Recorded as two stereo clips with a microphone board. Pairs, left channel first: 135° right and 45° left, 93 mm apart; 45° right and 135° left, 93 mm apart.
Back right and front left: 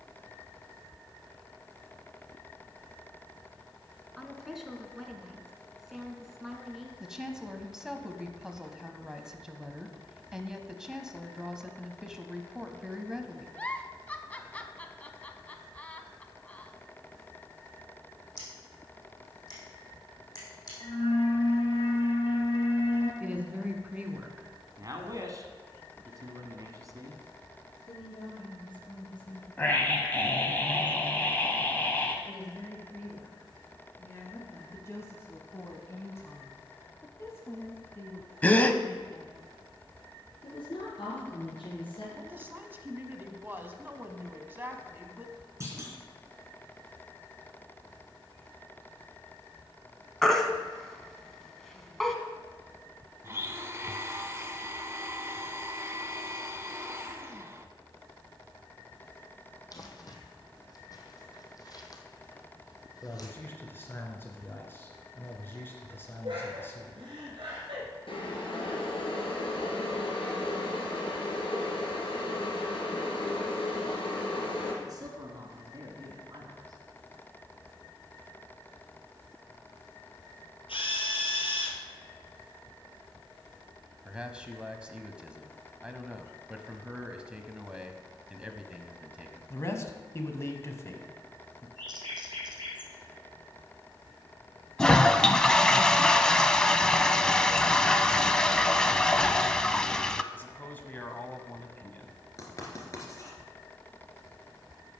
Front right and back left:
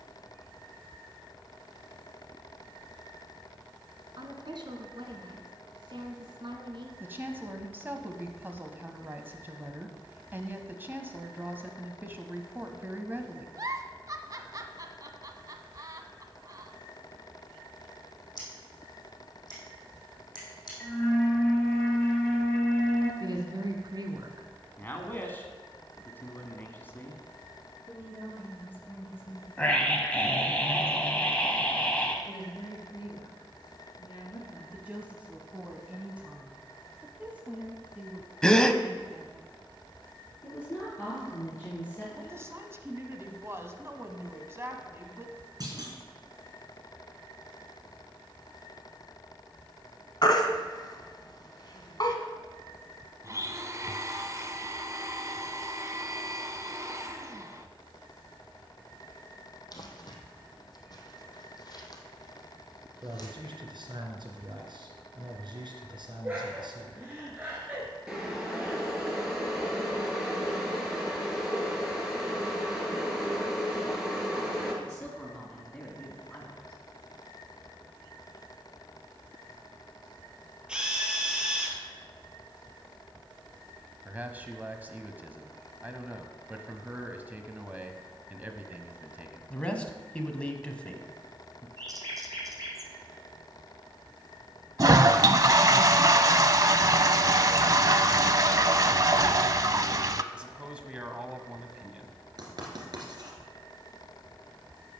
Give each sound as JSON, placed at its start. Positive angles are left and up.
{"t": 4.2, "sound": "a woman speaking", "azimuth_deg": 130, "distance_m": 1.9}
{"t": 7.0, "sound": "a woman speaking", "azimuth_deg": 120, "distance_m": 1.1}
{"t": 13.6, "sound": "a giggle", "azimuth_deg": 155, "distance_m": 0.9}
{"t": 18.4, "sound": "scissors", "azimuth_deg": -90, "distance_m": 5.5}
{"t": 20.8, "sound": "a flute", "azimuth_deg": -120, "distance_m": 2.5}
{"t": 23.2, "sound": "a woman speaking", "azimuth_deg": 115, "distance_m": 1.6}
{"t": 24.8, "sound": "a man speaking", "azimuth_deg": 15, "distance_m": 1.6}
{"t": 27.9, "sound": "a woman speaking", "azimuth_deg": -110, "distance_m": 3.5}
{"t": 29.6, "sound": "a scream", "azimuth_deg": -100, "distance_m": 1.2}
{"t": 32.2, "sound": "a woman speaking", "azimuth_deg": -85, "distance_m": 3.0}
{"t": 34.7, "sound": "a woman speaking", "azimuth_deg": -165, "distance_m": 1.1}
{"t": 38.4, "sound": "a gasp", "azimuth_deg": -110, "distance_m": 0.7}
{"t": 40.4, "sound": "a woman speaking", "azimuth_deg": -110, "distance_m": 4.5}
{"t": 42.1, "sound": "a woman speaking", "azimuth_deg": 95, "distance_m": 1.3}
{"t": 45.6, "sound": "a clunk", "azimuth_deg": 100, "distance_m": 2.5}
{"t": 50.2, "sound": "a baby crying", "azimuth_deg": -50, "distance_m": 1.4}
{"t": 53.2, "sound": "a blender", "azimuth_deg": 95, "distance_m": 0.9}
{"t": 59.7, "sound": "crumpling", "azimuth_deg": -90, "distance_m": 1.8}
{"t": 63.0, "sound": "a man speaking", "azimuth_deg": 160, "distance_m": 2.5}
{"t": 66.2, "sound": "laughter", "azimuth_deg": 60, "distance_m": 3.5}
{"t": 68.1, "sound": "boiling", "azimuth_deg": -140, "distance_m": 3.5}
{"t": 74.8, "sound": "a man speaking", "azimuth_deg": 35, "distance_m": 2.0}
{"t": 80.7, "sound": "a drill", "azimuth_deg": -145, "distance_m": 2.0}
{"t": 84.0, "sound": "a man speaking", "azimuth_deg": 105, "distance_m": 1.0}
{"t": 89.5, "sound": "a man speaking", "azimuth_deg": -110, "distance_m": 1.3}
{"t": 91.8, "sound": "a bird", "azimuth_deg": 85, "distance_m": 2.5}
{"t": 94.8, "sound": "a toilet flushing", "azimuth_deg": 145, "distance_m": 0.5}
{"t": 100.3, "sound": "a man speaking", "azimuth_deg": -165, "distance_m": 1.1}
{"t": 102.4, "sound": "writing", "azimuth_deg": 170, "distance_m": 2.5}